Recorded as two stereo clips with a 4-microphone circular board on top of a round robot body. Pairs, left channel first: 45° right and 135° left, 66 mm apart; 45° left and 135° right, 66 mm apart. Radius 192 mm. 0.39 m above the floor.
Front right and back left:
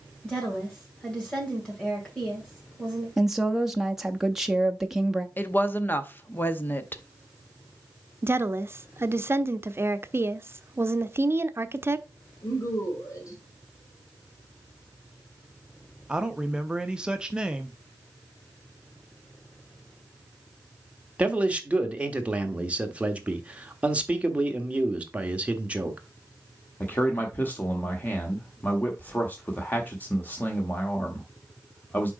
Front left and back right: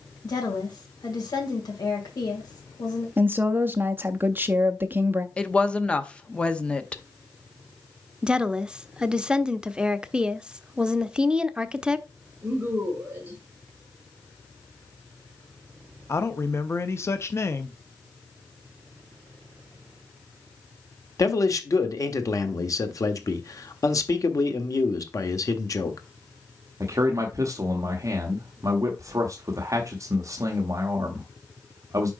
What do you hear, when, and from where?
0.2 s a woman speaking: 30° left, 2.5 m
3.2 s a woman speaking: 150° right, 0.8 m
5.4 s a woman speaking: 15° right, 1.1 m
8.2 s a woman speaking: 155° left, 0.9 m
12.4 s a woman speaking: 75° right, 2.5 m
16.1 s a man speaking: 65° left, 1.0 m
21.2 s a man speaking: 65° left, 1.5 m
26.8 s a man speaking: 105° right, 1.2 m